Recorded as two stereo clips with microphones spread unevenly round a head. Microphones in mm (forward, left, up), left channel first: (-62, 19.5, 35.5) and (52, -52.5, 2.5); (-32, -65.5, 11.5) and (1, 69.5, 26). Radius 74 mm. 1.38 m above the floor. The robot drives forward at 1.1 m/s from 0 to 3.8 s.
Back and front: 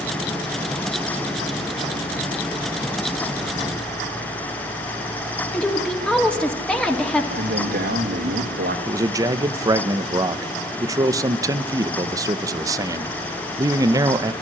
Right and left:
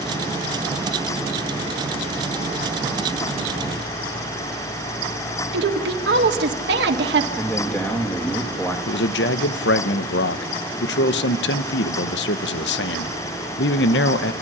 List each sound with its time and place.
5.5 s a woman speaking: 65° left, 2 m
7.4 s a man speaking: 25° right, 2.5 m
8.9 s a man speaking: 100° right, 0.9 m